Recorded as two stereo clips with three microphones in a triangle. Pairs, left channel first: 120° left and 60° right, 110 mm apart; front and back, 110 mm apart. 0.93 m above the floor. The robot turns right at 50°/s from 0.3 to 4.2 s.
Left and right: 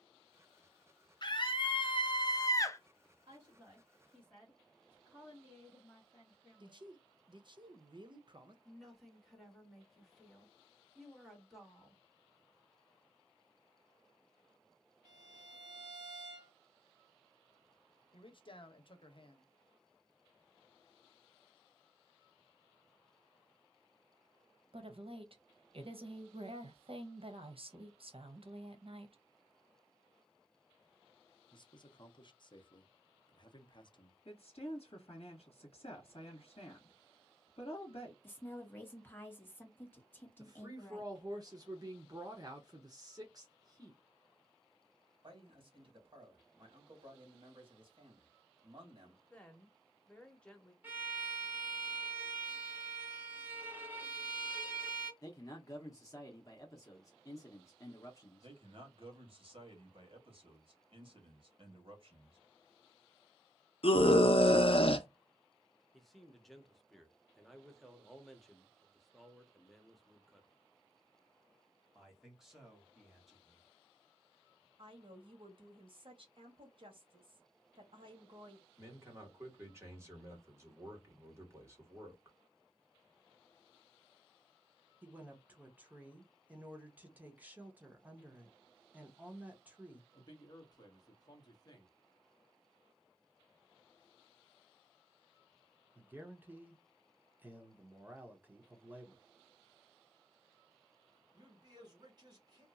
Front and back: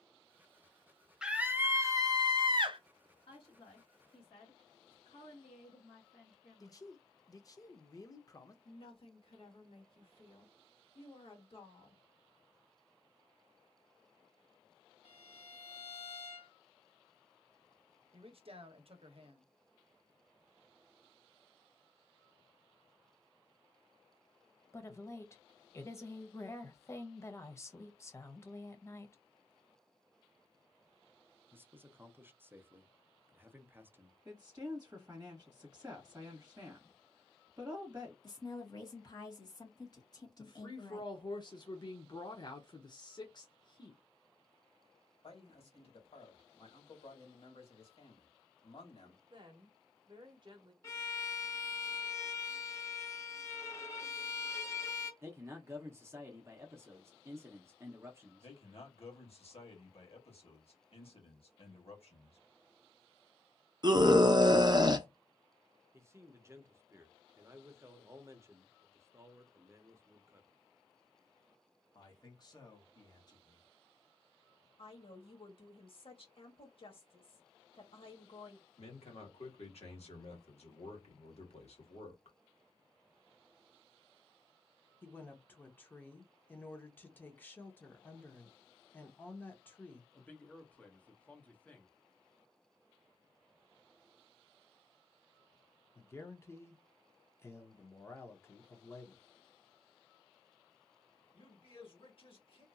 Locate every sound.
1.2 s a scream: 100° left, 0.6 m; by 2.8 s 175° left, 0.6 m
3.3 s a woman speaking: 15° right, 1.9 m; by 6.8 s 30° left, 1.9 m
6.6 s a man speaking: 40° right, 0.6 m
8.7 s a woman speaking: 30° left, 1.5 m
15.1 s a violin: 10° right, 1.0 m
18.1 s a man speaking: 155° left, 0.7 m
24.7 s a woman speaking: 60° right, 0.7 m
31.5 s a man speaking: 115° left, 0.6 m
34.2 s a woman speaking: 115° left, 1.2 m
38.2 s a woman speaking: 50° left, 1.5 m
40.4 s a woman speaking: 25° right, 0.7 m
45.2 s a man speaking: 25° right, 1.6 m
49.3 s a woman speaking: 160° right, 0.7 m
50.8 s a violin: 10° right, 0.7 m
55.2 s a man speaking: 140° left, 0.7 m
58.4 s a man speaking: 25° right, 1.3 m
63.8 s a scream: 135° left, 0.5 m
65.9 s a man speaking: 150° right, 0.7 m
71.9 s a man speaking: 25° left, 1.2 m
74.8 s a woman speaking: 25° right, 1.2 m
78.8 s a man speaking: 5° left, 1.6 m
85.0 s a woman speaking: 25° right, 0.8 m
90.1 s a man speaking: 75° left, 1.0 m
96.0 s a man speaking: 20° right, 0.7 m
101.3 s a man speaking: 20° right, 1.6 m